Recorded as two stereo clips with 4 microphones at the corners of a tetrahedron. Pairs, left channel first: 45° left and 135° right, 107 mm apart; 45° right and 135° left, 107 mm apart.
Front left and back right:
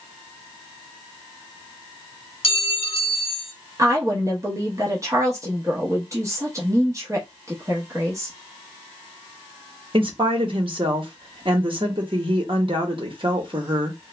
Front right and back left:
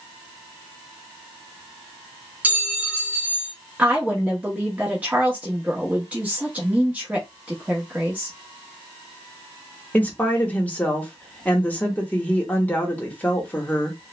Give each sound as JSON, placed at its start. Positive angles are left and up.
{"t": 2.4, "sound": "a clink", "azimuth_deg": 60, "distance_m": 0.6}
{"t": 3.8, "sound": "a woman speaking", "azimuth_deg": -165, "distance_m": 0.7}
{"t": 9.9, "sound": "a woman speaking", "azimuth_deg": -115, "distance_m": 0.9}